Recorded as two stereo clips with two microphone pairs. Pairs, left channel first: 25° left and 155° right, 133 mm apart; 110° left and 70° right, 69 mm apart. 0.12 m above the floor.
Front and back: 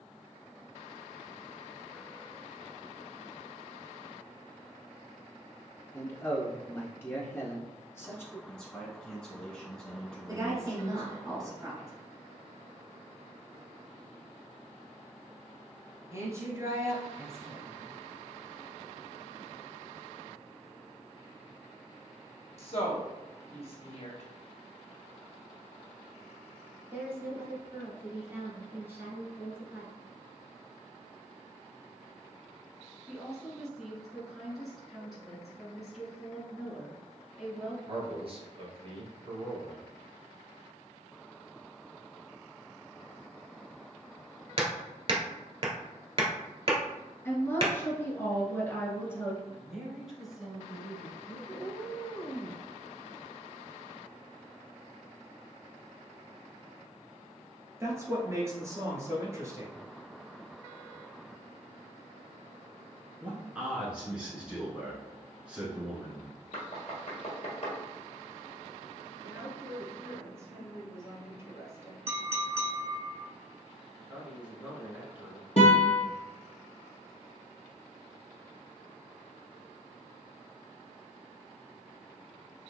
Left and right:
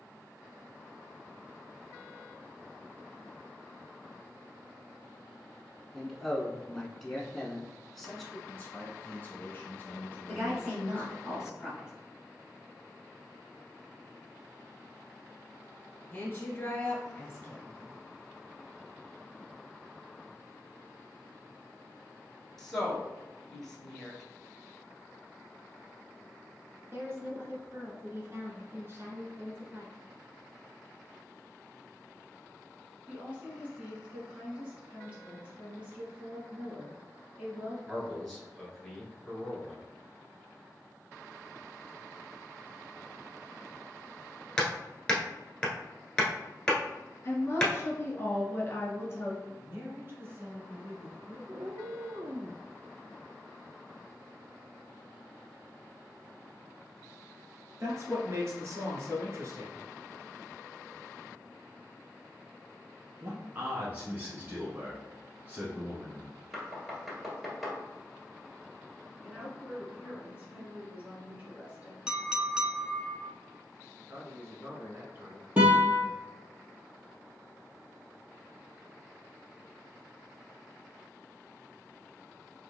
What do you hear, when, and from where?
5.9 s a man speaking: 30° left, 1.1 m
8.5 s a man speaking: 100° left, 1.6 m
10.3 s a woman speaking: 135° right, 1.6 m
16.1 s a woman speaking: 160° left, 1.4 m
22.6 s a woman speaking: 20° left, 1.6 m
26.9 s a woman speaking: 90° right, 1.5 m
33.1 s a woman speaking: 65° right, 1.6 m
37.9 s a man speaking: 165° right, 1.8 m
44.6 s hammering: 175° right, 1.1 m
47.2 s a woman speaking: 80° left, 1.4 m
49.5 s a woman speaking: 70° right, 1.2 m
51.5 s a cat meowing: 65° right, 0.7 m
57.8 s a man speaking: 95° right, 1.6 m
63.2 s a man speaking: 85° right, 1.1 m
66.5 s knocking: 15° left, 1.5 m
69.2 s a woman speaking: 115° right, 1.5 m
72.1 s a clink: 125° right, 0.6 m
74.0 s a man speaking: 80° right, 1.3 m
75.6 s a guitar: 10° right, 1.3 m